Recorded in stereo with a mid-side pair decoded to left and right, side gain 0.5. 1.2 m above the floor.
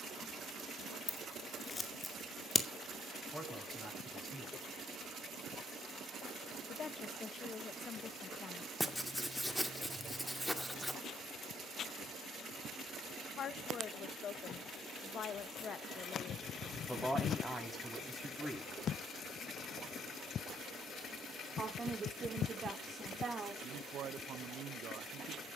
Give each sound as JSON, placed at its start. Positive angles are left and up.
{"t": 1.1, "sound": "scissors", "azimuth_deg": 25, "distance_m": 2.0}
{"t": 3.3, "sound": "a man speaking", "azimuth_deg": 5, "distance_m": 7.5}
{"t": 6.7, "sound": "a woman speaking", "azimuth_deg": 45, "distance_m": 1.0}
{"t": 8.8, "sound": "writing", "azimuth_deg": 0, "distance_m": 1.6}
{"t": 13.4, "sound": "a woman speaking", "azimuth_deg": 55, "distance_m": 1.4}
{"t": 16.7, "sound": "a man speaking", "azimuth_deg": 5, "distance_m": 8.0}
{"t": 21.6, "sound": "a woman speaking", "azimuth_deg": -30, "distance_m": 4.5}
{"t": 23.6, "sound": "a man speaking", "azimuth_deg": -60, "distance_m": 0.8}